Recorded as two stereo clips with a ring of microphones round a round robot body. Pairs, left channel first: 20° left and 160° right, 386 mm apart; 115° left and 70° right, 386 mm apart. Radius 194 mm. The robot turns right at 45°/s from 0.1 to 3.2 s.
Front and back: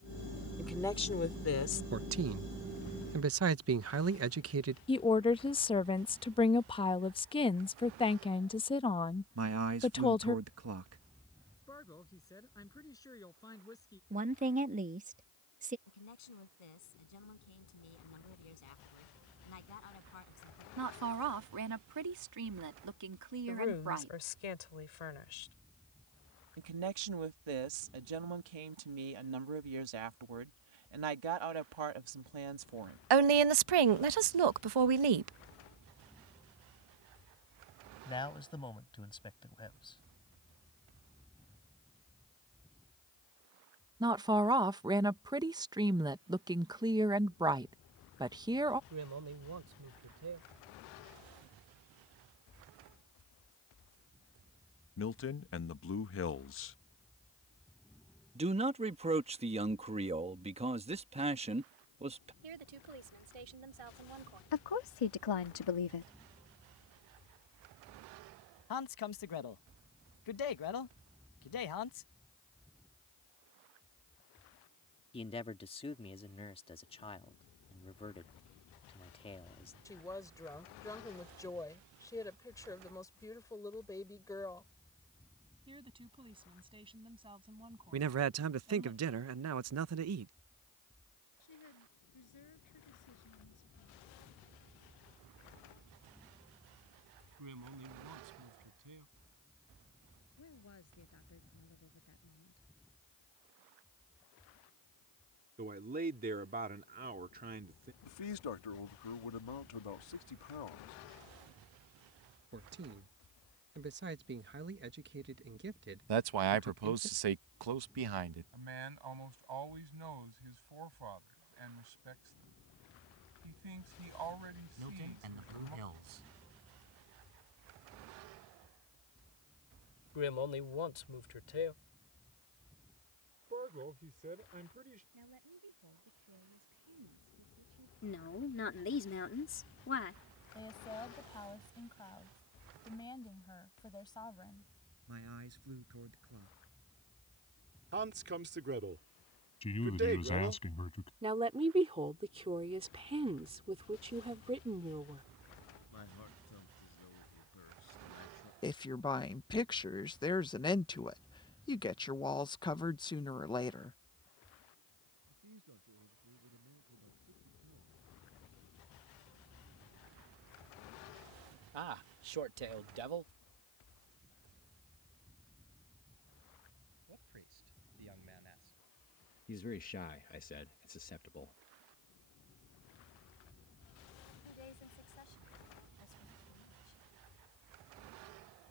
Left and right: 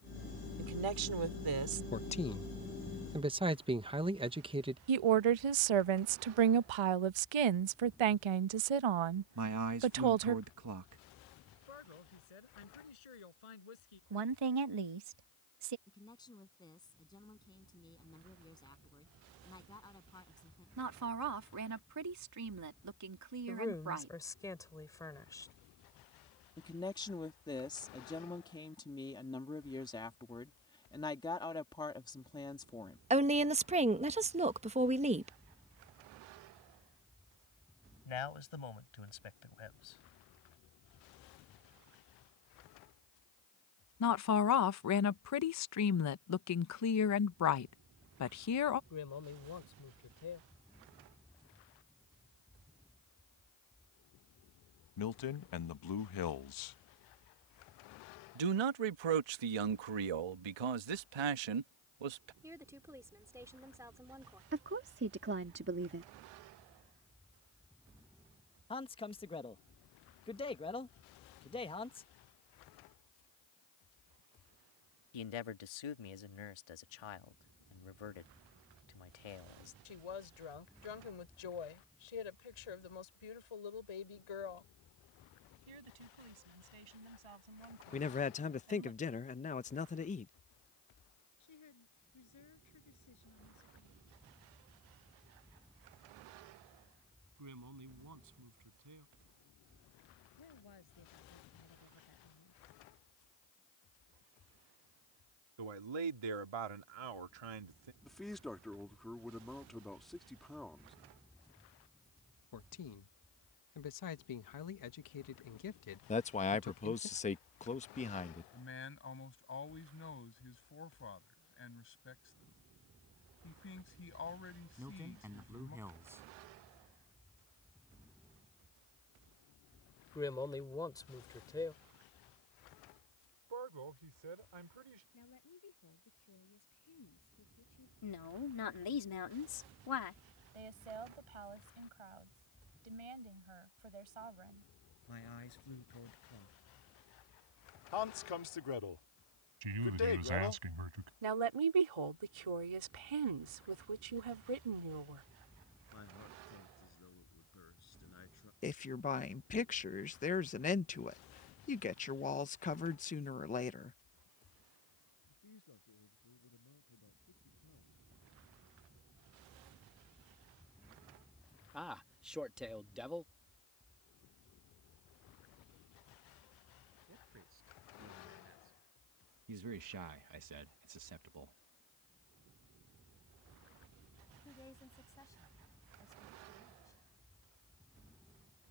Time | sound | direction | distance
0.6 | a woman speaking | 70° right | ?
1.9 | a man speaking | 165° left | ?
4.9 | a woman speaking | 55° right | ?
9.3 | a man speaking | 110° right | ?
11.7 | a man speaking | 105° left | ?
14.1 | a woman speaking | 90° right | ?
15.9 | a woman speaking | 35° left | ?
20.8 | a woman speaking | 115° right | ?
23.5 | a woman speaking | 30° left | ?
26.6 | a woman speaking | 170° right | ?
33.1 | a woman speaking | 140° right | ?
38.0 | a man speaking | 100° left | ?
44.0 | a woman speaking | 125° left | ?
48.9 | a man speaking | 155° left | ?
55.0 | a man speaking | 80° left | ?
58.4 | a man speaking | 85° right | ?
62.4 | a woman speaking | 150° right | ?
64.5 | a woman speaking | 5° right | ?
68.7 | a man speaking | 40° left | ?
75.1 | a man speaking | 100° left | ?
79.8 | a woman speaking | 105° left | ?
85.7 | a woman speaking | 80° right | ?
87.9 | a man speaking | 175° left | ?
91.4 | a woman speaking | 65° left | ?
97.4 | a man speaking | 115° right | ?
100.4 | a woman speaking | 75° left | ?
105.6 | a man speaking | 90° right | ?
108.0 | a man speaking | 25° left | ?
112.5 | a man speaking | 145° left | ?
116.1 | a man speaking | 175° right | ?
118.5 | a man speaking | 175° left | ?
124.8 | a man speaking | 150° right | ?
130.2 | a man speaking | 30° left | ?
133.5 | a man speaking | 90° right | ?
135.1 | a woman speaking | 165° left | ?
138.0 | a woman speaking | 80° left | ?
140.5 | a woman speaking | 55° right | ?
145.1 | a man speaking | 150° left | ?
147.9 | a man speaking | 140° left | ?
149.6 | a man speaking | 55° right | ?
151.2 | a woman speaking | 80° right | ?
155.9 | a man speaking | 60° left | ?
158.6 | a woman speaking | 85° left | ?
165.3 | a man speaking | 155° left | ?
171.7 | a man speaking | 155° right | ?
177.1 | a man speaking | 125° right | ?
179.5 | a man speaking | 40° right | ?
184.4 | a woman speaking | 30° left | ?